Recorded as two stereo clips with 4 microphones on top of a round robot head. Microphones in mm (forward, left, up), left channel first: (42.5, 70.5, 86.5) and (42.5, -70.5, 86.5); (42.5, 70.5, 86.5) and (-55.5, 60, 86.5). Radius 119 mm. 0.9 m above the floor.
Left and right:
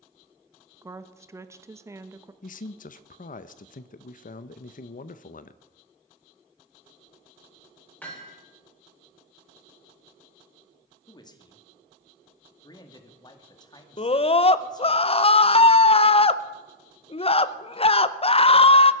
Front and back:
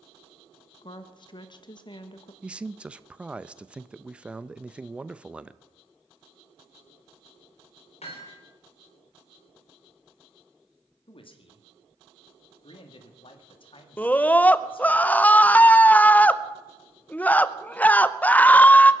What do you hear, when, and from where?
0.8 s a woman speaking: 25° right, 1.2 m
2.4 s a man speaking: 105° left, 0.6 m
8.0 s hammering: 10° left, 4 m
11.1 s a man speaking: 30° left, 2.5 m
14.0 s a scream: 75° left, 0.9 m